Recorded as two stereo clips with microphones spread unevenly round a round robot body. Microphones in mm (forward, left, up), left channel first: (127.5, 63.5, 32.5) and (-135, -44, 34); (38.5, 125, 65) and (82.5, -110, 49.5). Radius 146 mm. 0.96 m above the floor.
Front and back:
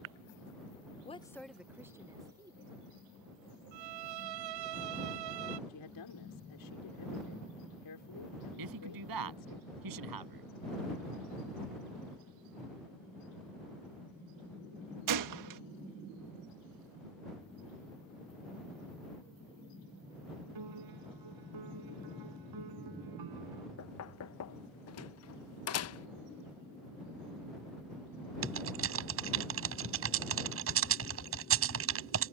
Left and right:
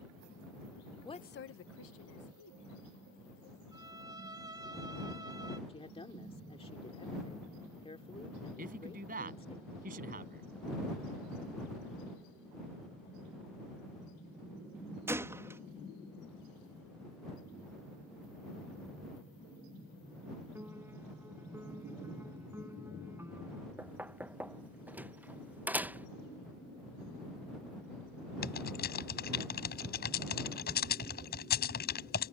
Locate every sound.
1.1 s a woman speaking: 35° left; by 2.9 s 125° left
3.7 s a violin: 155° right
5.7 s a woman speaking: 30° left
8.6 s a man speaking: 140° right
15.1 s a gunshot: 160° right
20.6 s a piano: 165° right
23.8 s knocking: straight ahead
28.4 s typing on a keyboard: 160° left